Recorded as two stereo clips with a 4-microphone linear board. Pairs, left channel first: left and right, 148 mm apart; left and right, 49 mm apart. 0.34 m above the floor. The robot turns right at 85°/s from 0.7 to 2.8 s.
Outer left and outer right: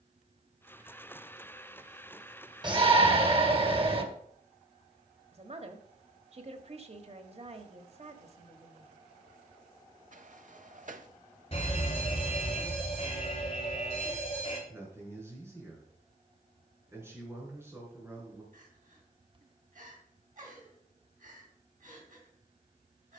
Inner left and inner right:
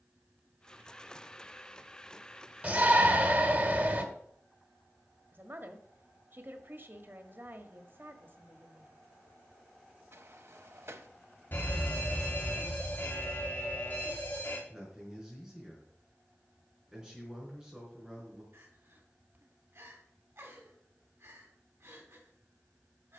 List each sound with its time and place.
2.6 s a shout: 30° right (ahead or behind), 1.8 m; by 4.0 s 40° right (ahead or behind), 1.8 m
5.3 s a woman speaking: 45° right (ahead or behind), 1.2 m
10.1 s a sliding door: 60° right (ahead or behind), 0.7 m
11.5 s a fire alarm: 40° left (ahead or behind), 3.5 m
14.7 s a man speaking: 15° right (ahead or behind), 4.5 m
18.5 s crying: 60° right (ahead or behind), 3 m